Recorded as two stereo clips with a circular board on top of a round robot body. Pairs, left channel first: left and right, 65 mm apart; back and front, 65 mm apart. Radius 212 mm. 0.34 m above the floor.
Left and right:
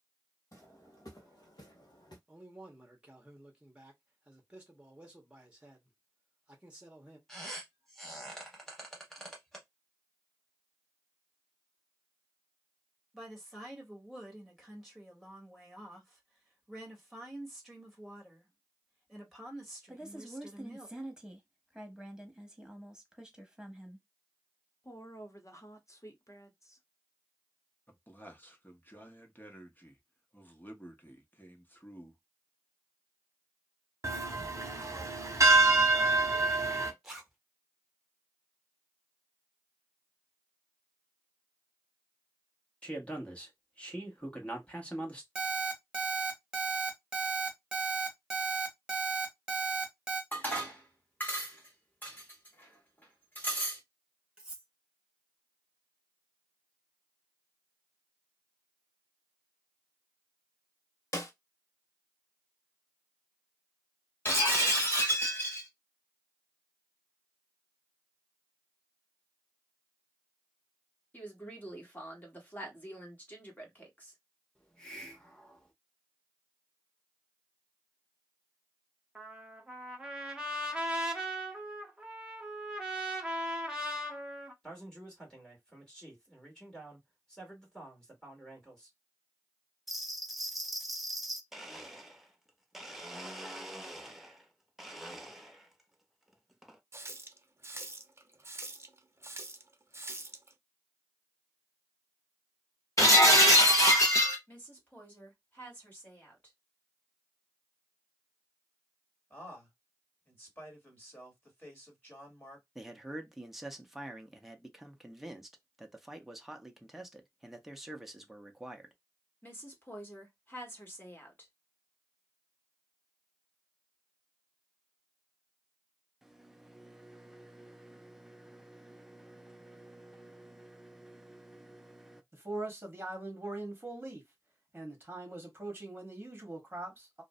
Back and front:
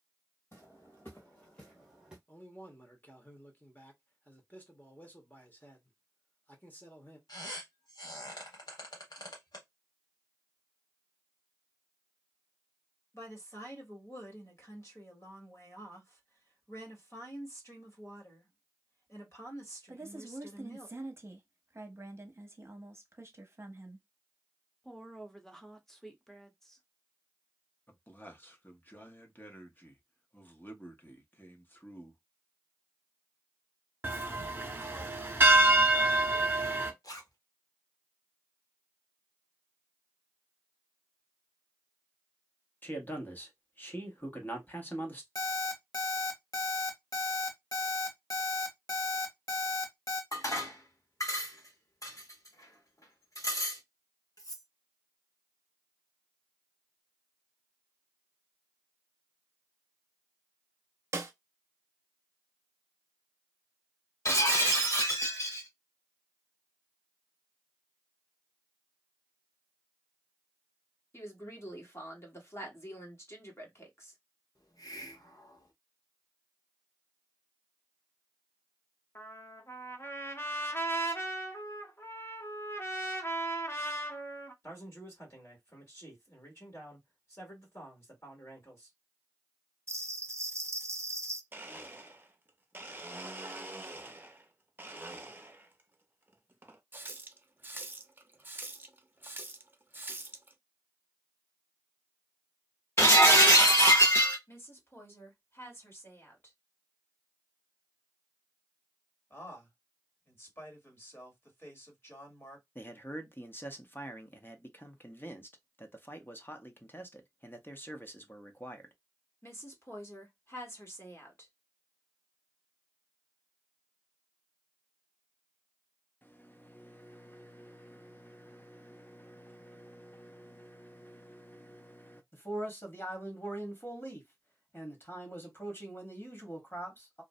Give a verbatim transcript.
"Only one," muttered Calhoun, looking back as the pistol ball whistled by his head. "I can settle him." By the side of a wood in a country a long way off ran a fine stream of water, and upon the stream "But this is worse than insanity," cried Brandon as he almost pushed her from him. "Pour over the hot sweetbreads." A blast of giant energy, of liberty, came through. She had done this, she who could not pass him on the st- He was greedily fond of the flat Zealand gingerbread cakes. Tarzan drew his hunting knife from its sheath and, reaching down, severed the thongs that bound her ankles. Missus Poyser has her say out. Ah, in spite of himself, the face of John Mark. They had heard the incessant firing and had become convinced that the fight was hotly contested and that their services were required. Missus Poyser has her say out. The forests of the island were in full leaf, and the time was approaching when the usual crops...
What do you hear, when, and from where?
0.5 s footsteps: 135° left, 1.4 m; by 2.2 s 75° left, 0.8 m
2.3 s a man speaking: 150° right, 1.2 m
7.3 s a squeak: 175° left, 0.6 m
13.1 s a woman speaking: straight behind, 1.8 m
19.9 s a woman speaking: 15° right, 1.0 m
24.8 s a woman speaking: 100° left, 1.0 m
27.9 s a man speaking: 135° left, 1.1 m
34.0 s a bell: 55° right, 0.9 m
37.0 s a zipper: 175° right, 1.1 m
42.8 s a man speaking: 150° left, 1.4 m
45.4 s an alarm clock: 165° right, 1.2 m
50.3 s dishes clattering: 155° left, 1.4 m
54.4 s cutlery clinking: 170° right, 1.7 m
61.1 s a snare drum: 45° left, 0.5 m
64.2 s breaking glass: 145° left, 1.6 m
71.1 s a woman speaking: 150° left, 1.5 m
74.5 s a hiss: 170° left, 0.8 m
79.2 s a trumpet: 165° right, 0.9 m
84.6 s a man speaking: 170° left, 1.9 m
89.9 s a bell: straight ahead, 0.7 m
91.5 s a blender: straight ahead, 0.9 m
96.9 s a running tap: 50° right, 0.7 m
103.0 s breaking glass: 135° left, 1.1 m
104.5 s a woman speaking: 150° left, 2 m
109.3 s a man speaking: 145° left, 2 m
112.8 s a man speaking: 175° right, 0.9 m
119.4 s a woman speaking: 145° left, 1.5 m
126.2 s a microwave: 170° right, 0.7 m
132.3 s a man speaking: 145° right, 1.3 m